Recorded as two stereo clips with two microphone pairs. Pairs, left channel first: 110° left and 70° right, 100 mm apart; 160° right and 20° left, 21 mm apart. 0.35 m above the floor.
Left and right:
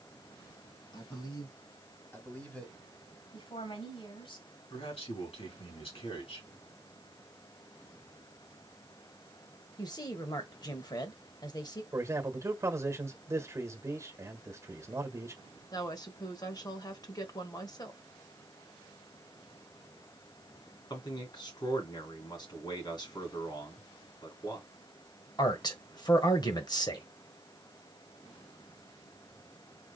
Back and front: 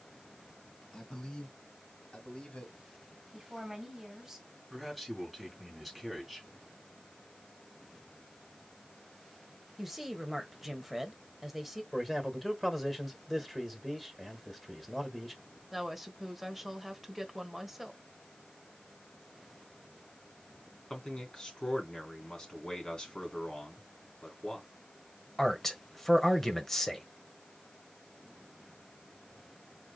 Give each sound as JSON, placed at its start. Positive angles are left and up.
{"t": 0.9, "sound": "a man speaking", "azimuth_deg": 145, "distance_m": 3.5}
{"t": 3.3, "sound": "a woman speaking", "azimuth_deg": 90, "distance_m": 3.5}
{"t": 4.7, "sound": "a man speaking", "azimuth_deg": 110, "distance_m": 3.0}
{"t": 9.8, "sound": "a woman speaking", "azimuth_deg": 95, "distance_m": 1.3}
{"t": 11.9, "sound": "a man speaking", "azimuth_deg": -70, "distance_m": 1.4}
{"t": 15.7, "sound": "a woman speaking", "azimuth_deg": 95, "distance_m": 1.3}
{"t": 20.9, "sound": "a man speaking", "azimuth_deg": 150, "distance_m": 3.0}
{"t": 25.4, "sound": "a man speaking", "azimuth_deg": 125, "distance_m": 1.3}